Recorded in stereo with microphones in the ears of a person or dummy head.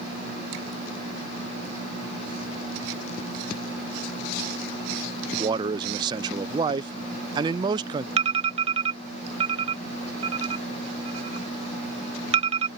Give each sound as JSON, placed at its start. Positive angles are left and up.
{"t": 5.4, "sound": "a man speaking", "side_deg": -15}
{"t": 8.2, "sound": "an alarm", "side_deg": -30}